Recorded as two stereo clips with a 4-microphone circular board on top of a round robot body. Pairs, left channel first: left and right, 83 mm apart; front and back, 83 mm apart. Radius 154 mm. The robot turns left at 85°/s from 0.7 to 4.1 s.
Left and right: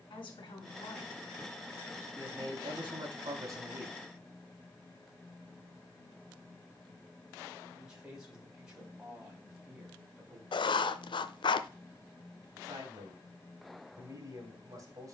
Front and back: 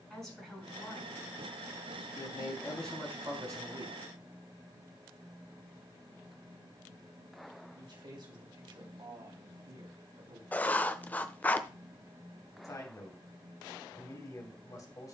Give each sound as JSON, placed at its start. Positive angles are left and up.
{"t": 0.1, "sound": "a woman speaking", "azimuth_deg": 90, "distance_m": 5.5}
{"t": 2.1, "sound": "a man speaking", "azimuth_deg": -20, "distance_m": 4.0}
{"t": 7.8, "sound": "a man speaking", "azimuth_deg": -170, "distance_m": 4.5}
{"t": 10.5, "sound": "writing", "azimuth_deg": 70, "distance_m": 0.7}
{"t": 12.6, "sound": "a man speaking", "azimuth_deg": -45, "distance_m": 3.0}